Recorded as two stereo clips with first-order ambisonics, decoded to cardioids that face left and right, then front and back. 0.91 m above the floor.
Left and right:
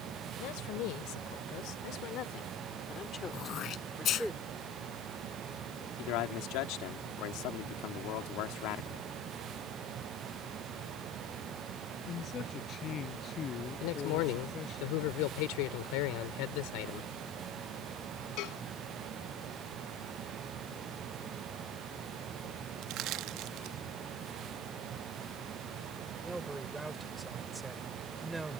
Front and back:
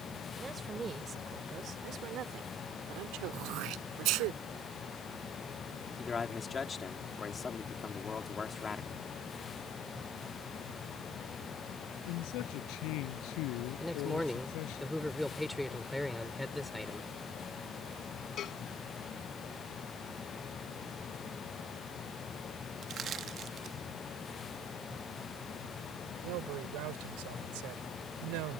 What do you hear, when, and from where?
0.4 s a woman speaking: 110° left; by 4.3 s straight behind
3.3 s throat clearing: 145° left
6.0 s a man speaking: 75° left
12.1 s a man speaking: 30° left
13.8 s a man speaking: 90° left
18.4 s a cowbell: 60° left
22.8 s crushing: 125° right
26.2 s a man speaking: 170° right